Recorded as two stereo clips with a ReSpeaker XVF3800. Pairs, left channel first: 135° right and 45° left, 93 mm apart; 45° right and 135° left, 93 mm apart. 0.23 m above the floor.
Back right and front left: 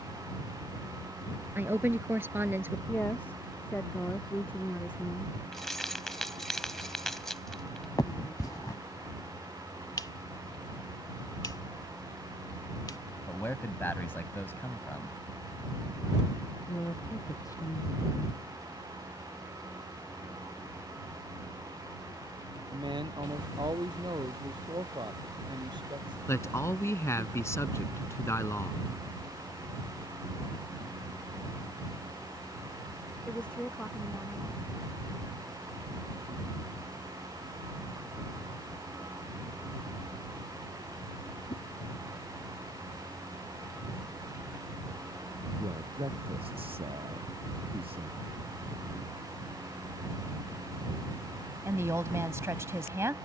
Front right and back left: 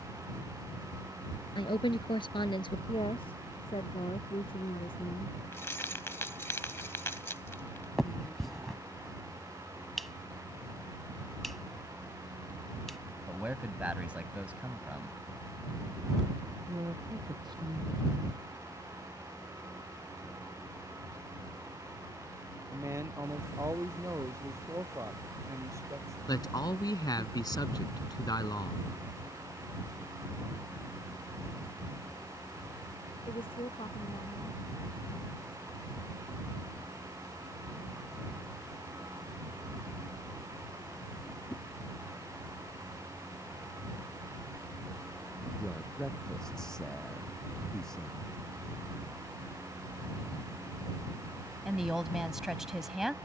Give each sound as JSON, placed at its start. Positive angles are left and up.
{"t": 1.6, "sound": "a woman speaking", "azimuth_deg": -20}
{"t": 2.9, "sound": "a woman speaking", "azimuth_deg": -65}
{"t": 5.5, "sound": "keys jangling", "azimuth_deg": -55}
{"t": 8.0, "sound": "a finger snap", "azimuth_deg": -130}
{"t": 13.3, "sound": "a man speaking", "azimuth_deg": -170}
{"t": 16.7, "sound": "a woman speaking", "azimuth_deg": 175}
{"t": 22.7, "sound": "a man speaking", "azimuth_deg": 80}
{"t": 26.3, "sound": "a man speaking", "azimuth_deg": -80}
{"t": 33.3, "sound": "a woman speaking", "azimuth_deg": -55}
{"t": 41.5, "sound": "a whoosh", "azimuth_deg": -115}
{"t": 45.6, "sound": "a man speaking", "azimuth_deg": 40}
{"t": 51.6, "sound": "a woman speaking", "azimuth_deg": 55}